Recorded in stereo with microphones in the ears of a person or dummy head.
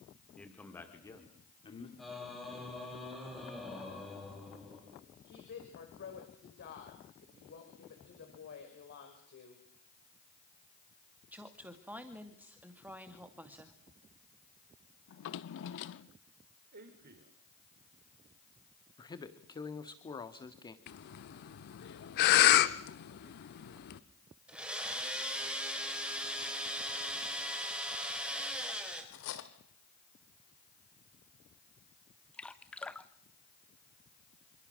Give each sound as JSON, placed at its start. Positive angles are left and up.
{"t": 0.4, "sound": "a man speaking", "side_deg": 5, "distance_m": 2.5}
{"t": 2.0, "sound": "singing", "side_deg": 0, "distance_m": 8.0}
{"t": 5.2, "sound": "a woman speaking", "side_deg": 55, "distance_m": 5.0}
{"t": 11.3, "sound": "a woman speaking", "side_deg": -10, "distance_m": 2.5}
{"t": 15.1, "sound": "a drawer", "side_deg": 65, "distance_m": 0.9}
{"t": 16.7, "sound": "a man speaking", "side_deg": -50, "distance_m": 4.0}
{"t": 19.0, "sound": "a man speaking", "side_deg": 25, "distance_m": 1.7}
{"t": 20.9, "sound": "breathing", "side_deg": 55, "distance_m": 1.1}
{"t": 24.5, "sound": "a blender", "side_deg": -10, "distance_m": 5.0}
{"t": 29.1, "sound": "cutlery clinking", "side_deg": 70, "distance_m": 2.0}
{"t": 32.3, "sound": "dripping", "side_deg": 10, "distance_m": 1.1}